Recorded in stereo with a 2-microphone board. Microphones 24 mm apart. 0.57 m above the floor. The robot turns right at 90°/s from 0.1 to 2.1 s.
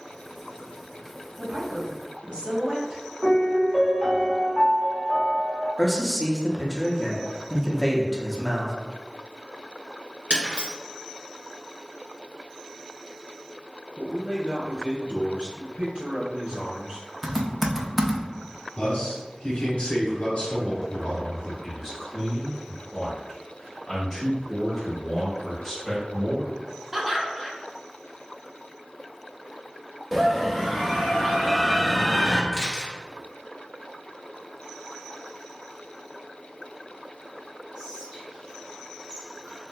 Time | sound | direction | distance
1.4 | a woman speaking | 155° right | 1.0 m
3.2 | a piano | 30° right (ahead or behind) | 1.5 m
5.8 | a man speaking | centre (ahead or behind) | 0.7 m
10.3 | breaking glass | 70° right (ahead or behind) | 1.9 m
14.0 | a man speaking | 35° right (ahead or behind) | 1.6 m
17.2 | typing on a keyboard | 20° right (ahead or behind) | 0.6 m
18.8 | a man speaking | 50° left (ahead or behind) | 0.9 m
21.6 | a man speaking | centre (ahead or behind) | 1.4 m
26.9 | laughter | 5° right (ahead or behind) | 0.7 m
30.1 | a scream | 5° right (ahead or behind) | 0.6 m
32.5 | a camera shutter | 20° right (ahead or behind) | 1.3 m
37.8 | whispering | 45° right (ahead or behind) | 1.9 m